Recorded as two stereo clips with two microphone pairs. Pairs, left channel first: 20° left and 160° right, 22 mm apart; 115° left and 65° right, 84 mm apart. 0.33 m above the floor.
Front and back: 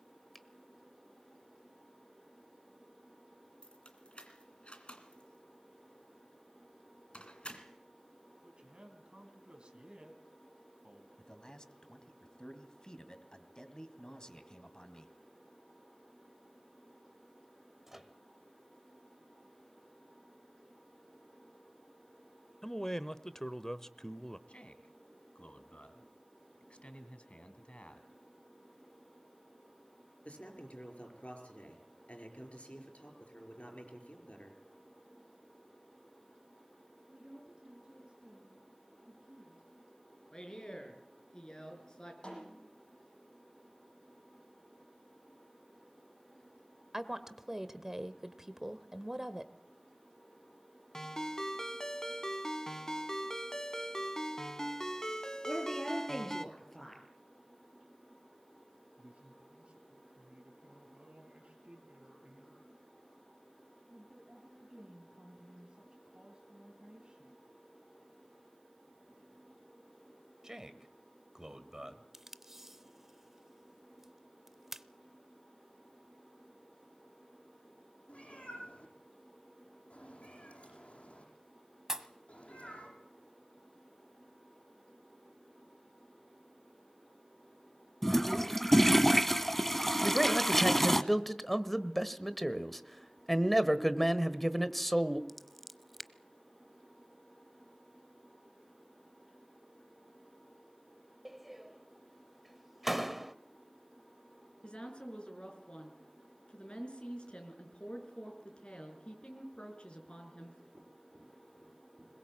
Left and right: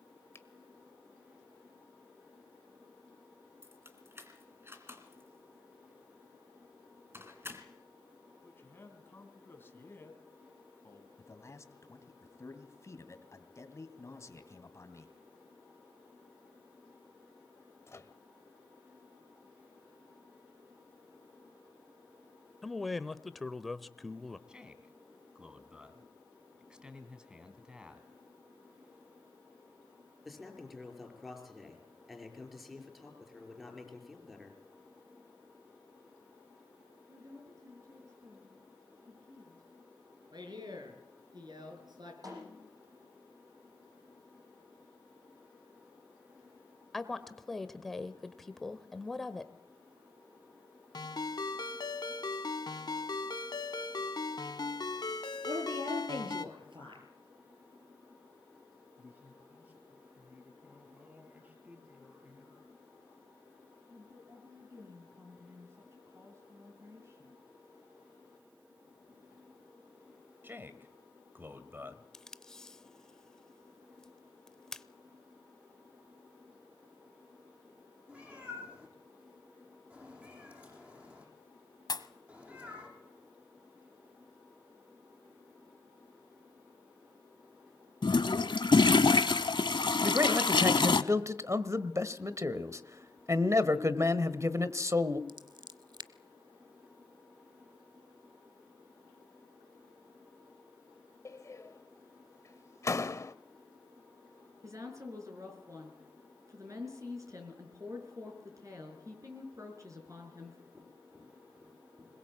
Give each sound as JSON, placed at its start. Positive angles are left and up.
{"t": 0.3, "sound": "a finger snap", "azimuth_deg": 100, "distance_m": 1.4}
{"t": 3.6, "sound": "keys jangling", "azimuth_deg": -5, "distance_m": 3.0}
{"t": 8.4, "sound": "a man speaking", "azimuth_deg": 175, "distance_m": 3.0}
{"t": 11.2, "sound": "a man speaking", "azimuth_deg": 70, "distance_m": 2.5}
{"t": 17.9, "sound": "a microwave", "azimuth_deg": 135, "distance_m": 1.4}
{"t": 22.6, "sound": "a man speaking", "azimuth_deg": 30, "distance_m": 0.8}
{"t": 24.5, "sound": "a man speaking", "azimuth_deg": 15, "distance_m": 2.5}
{"t": 30.2, "sound": "a man speaking", "azimuth_deg": 25, "distance_m": 5.5}
{"t": 37.1, "sound": "a woman speaking", "azimuth_deg": -115, "distance_m": 5.5}
{"t": 40.3, "sound": "a man speaking", "azimuth_deg": -35, "distance_m": 6.0}
{"t": 42.2, "sound": "a snare drum", "azimuth_deg": -25, "distance_m": 9.0}
{"t": 46.9, "sound": "a woman speaking", "azimuth_deg": -165, "distance_m": 1.3}
{"t": 50.9, "sound": "a ringtone", "azimuth_deg": 85, "distance_m": 0.9}
{"t": 55.5, "sound": "a woman speaking", "azimuth_deg": -60, "distance_m": 5.0}
{"t": 59.0, "sound": "a man speaking", "azimuth_deg": -135, "distance_m": 5.5}
{"t": 63.9, "sound": "a woman speaking", "azimuth_deg": -115, "distance_m": 3.0}
{"t": 70.4, "sound": "a man speaking", "azimuth_deg": -115, "distance_m": 1.8}
{"t": 72.1, "sound": "tape being pulled", "azimuth_deg": 180, "distance_m": 0.6}
{"t": 78.1, "sound": "a cat meowing", "azimuth_deg": 5, "distance_m": 7.5}
{"t": 81.9, "sound": "a pop", "azimuth_deg": 140, "distance_m": 1.2}
{"t": 88.0, "sound": "a toilet flushing", "azimuth_deg": 100, "distance_m": 0.9}
{"t": 90.0, "sound": "a man speaking", "azimuth_deg": -60, "distance_m": 1.2}
{"t": 95.3, "sound": "scissors", "azimuth_deg": -65, "distance_m": 0.8}
{"t": 101.2, "sound": "a door slam", "azimuth_deg": 125, "distance_m": 0.9}
{"t": 104.6, "sound": "a woman speaking", "azimuth_deg": -15, "distance_m": 5.5}
{"t": 110.7, "sound": "tapping", "azimuth_deg": -135, "distance_m": 8.5}